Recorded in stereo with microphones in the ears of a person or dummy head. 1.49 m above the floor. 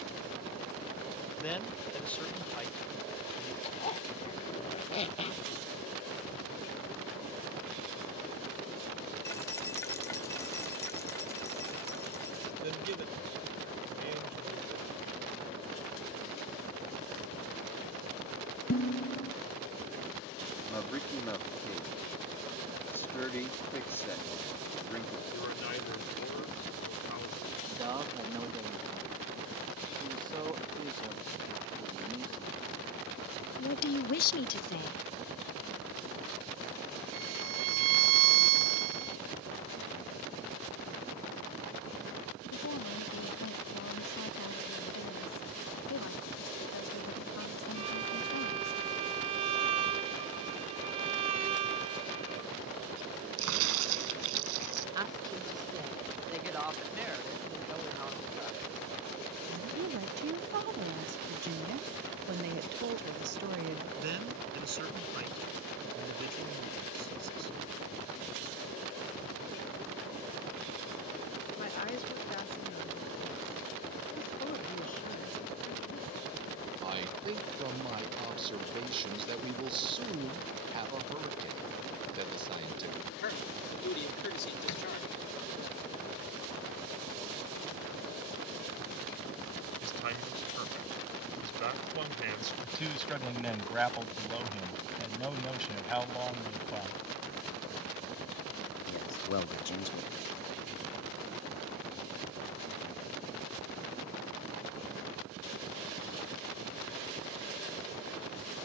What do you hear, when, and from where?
1.4 s a man speaking: 10° left (ahead or behind)
3.6 s a zipper: 30° left (ahead or behind)
9.2 s keys jangling: 15° left (ahead or behind)
12.6 s a man speaking: 50° right (ahead or behind)
18.7 s dishes clattering: 45° left (ahead or behind)
20.7 s a man speaking: 10° left (ahead or behind)
25.3 s a man speaking: 70° left (ahead or behind)
27.7 s a man speaking: 20° right (ahead or behind)
33.6 s a woman speaking: 50° left (ahead or behind)
37.1 s a violin: 75° right (ahead or behind)
42.4 s a woman speaking: 75° left (ahead or behind)
47.7 s a violin: 25° right (ahead or behind)
53.4 s a crack: 80° right
55.0 s a woman speaking: 20° right (ahead or behind)
56.3 s a woman speaking: 5° right (ahead or behind)
59.5 s a woman speaking: 50° right (ahead or behind)
64.0 s a man speaking: 50° right (ahead or behind)
71.6 s a woman speaking: 40° left (ahead or behind)
76.8 s a man speaking: 25° right (ahead or behind)
83.1 s a man speaking: 55° left (ahead or behind)
84.7 s a thud: 70° left (ahead or behind)
89.8 s a man speaking: 60° right (ahead or behind)
92.6 s a man speaking: 5° right (ahead or behind)
98.9 s a man speaking: 55° left (ahead or behind)